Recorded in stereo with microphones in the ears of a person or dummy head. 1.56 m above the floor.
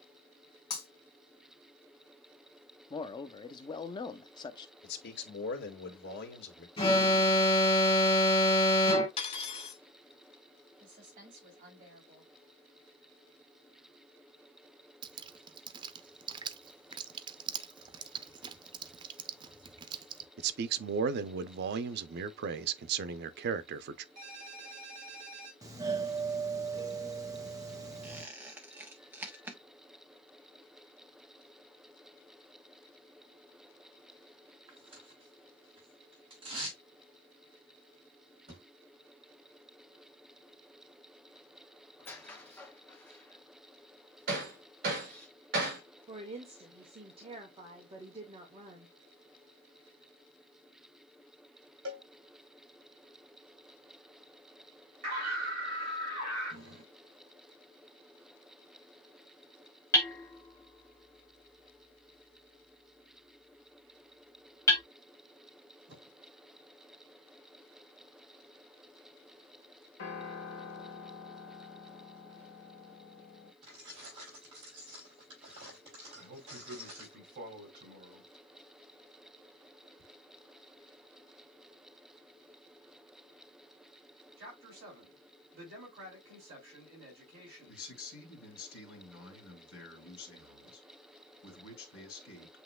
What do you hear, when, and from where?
0.7 s breaking glass: 35° left (ahead or behind), 1.6 m
2.9 s a man speaking: 20° left (ahead or behind), 0.6 m
4.8 s a man speaking: 55° left (ahead or behind), 1.8 m
6.8 s an alarm: 35° left (ahead or behind), 1.5 m
9.2 s cutlery clinking: 30° left (ahead or behind), 2.0 m
10.8 s a woman speaking: 35° right (ahead or behind), 2.5 m
15.0 s dripping: 35° right (ahead or behind), 0.5 m
20.4 s a man speaking: 70° right (ahead or behind), 0.6 m
24.1 s a ringtone: 35° right (ahead or behind), 2.5 m
25.6 s a doorbell: 10° right (ahead or behind), 0.6 m
28.0 s a squeak: centre (ahead or behind), 0.8 m
34.7 s tearing paper: 15° right (ahead or behind), 2.5 m
38.5 s a thud: 25° right (ahead or behind), 4 m
42.0 s a squeak: 20° left (ahead or behind), 1.0 m
44.3 s hammering: 45° right (ahead or behind), 2.0 m
46.1 s a woman speaking: 20° right (ahead or behind), 1.2 m
51.9 s a cowbell: 60° right (ahead or behind), 2 m
55.0 s a scream: 35° right (ahead or behind), 4.5 m
59.9 s hammering: 20° left (ahead or behind), 0.9 m
65.9 s a whoosh: 55° right (ahead or behind), 2.5 m
70.0 s a piano: 80° left, 1.6 m
73.6 s keys jangling: 40° right (ahead or behind), 5.5 m
76.2 s a man speaking: 45° right (ahead or behind), 5 m
80.0 s ticking: 65° left (ahead or behind), 1.9 m
84.4 s a man speaking: 40° right (ahead or behind), 4 m
87.7 s a man speaking: 85° left, 2.5 m